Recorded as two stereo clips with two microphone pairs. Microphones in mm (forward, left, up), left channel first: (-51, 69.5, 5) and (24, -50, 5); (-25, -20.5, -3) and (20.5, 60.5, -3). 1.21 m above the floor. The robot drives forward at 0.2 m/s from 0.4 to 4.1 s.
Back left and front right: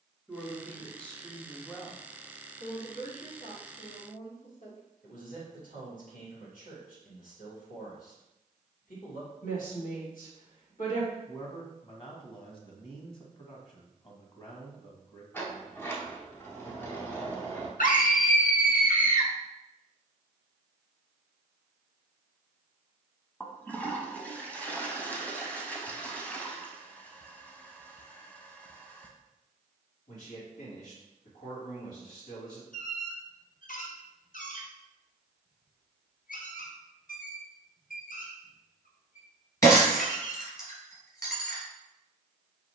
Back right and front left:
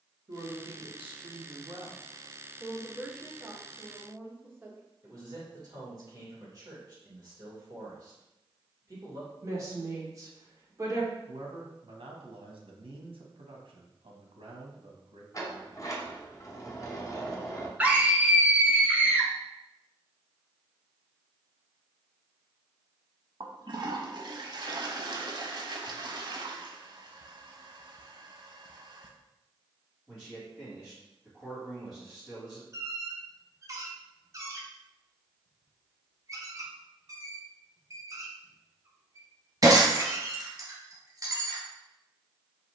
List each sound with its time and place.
0.3 s a woman speaking: 40° left, 1.1 m; by 2.0 s 50° left, 0.9 m
2.6 s a woman speaking: 115° left, 1.0 m; by 4.8 s 130° left, 1.1 m
5.0 s a man speaking: 110° left, 2 m
9.4 s a woman speaking: 115° left, 1.5 m
11.3 s a man speaking: 70° left, 1.1 m
15.3 s a sliding door: 165° right, 0.8 m
17.8 s a scream: 135° left, 0.8 m
23.4 s a toilet flushing: 45° left, 0.7 m
30.1 s a man speaking: 135° left, 1.6 m
32.7 s a squeak: 115° left, 0.7 m
39.6 s breaking glass: 70° left, 1.4 m